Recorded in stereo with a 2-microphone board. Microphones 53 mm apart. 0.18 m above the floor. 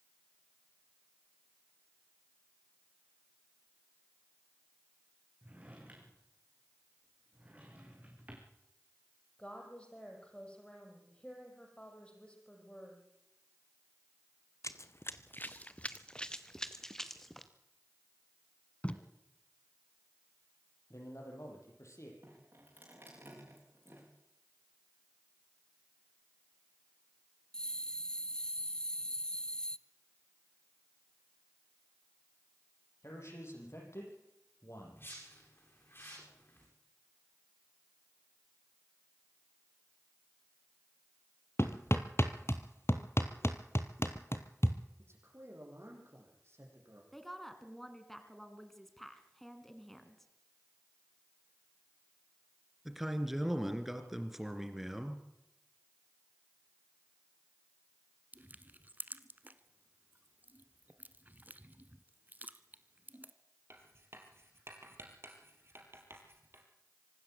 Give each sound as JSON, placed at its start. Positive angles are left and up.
{"t": 5.4, "sound": "a drawer", "side_deg": -30, "distance_m": 4.5}
{"t": 9.4, "sound": "a woman speaking", "side_deg": 20, "distance_m": 6.5}
{"t": 14.6, "sound": "running footsteps", "side_deg": 70, "distance_m": 0.7}
{"t": 18.8, "sound": "tape being pulled", "side_deg": 20, "distance_m": 1.3}
{"t": 20.9, "sound": "a man speaking", "side_deg": 65, "distance_m": 6.5}
{"t": 22.2, "sound": "dripping", "side_deg": -50, "distance_m": 7.0}
{"t": 27.5, "sound": "a bell", "side_deg": 15, "distance_m": 0.5}
{"t": 33.0, "sound": "a man speaking", "side_deg": 65, "distance_m": 8.0}
{"t": 35.0, "sound": "a whoosh", "side_deg": 45, "distance_m": 8.0}
{"t": 41.6, "sound": "hammering", "side_deg": 55, "distance_m": 1.4}
{"t": 45.0, "sound": "a man speaking", "side_deg": -55, "distance_m": 7.5}
{"t": 47.1, "sound": "a woman speaking", "side_deg": 5, "distance_m": 1.8}
{"t": 52.9, "sound": "a man speaking", "side_deg": -5, "distance_m": 2.5}
{"t": 58.3, "sound": "crushing", "side_deg": -35, "distance_m": 0.9}
{"t": 63.7, "sound": "writing", "side_deg": -50, "distance_m": 3.5}